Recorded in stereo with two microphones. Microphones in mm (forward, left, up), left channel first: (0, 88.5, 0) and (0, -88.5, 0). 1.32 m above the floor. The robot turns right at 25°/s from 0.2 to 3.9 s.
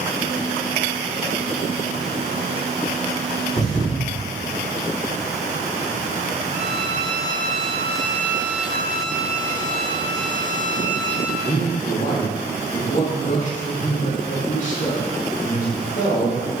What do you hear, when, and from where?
3.6 s a thud: 25° left (ahead or behind), 2 m; by 4.0 s 15° left (ahead or behind), 2 m
6.5 s a violin: 50° left (ahead or behind), 2 m
11.4 s a man speaking: 45° left (ahead or behind), 2 m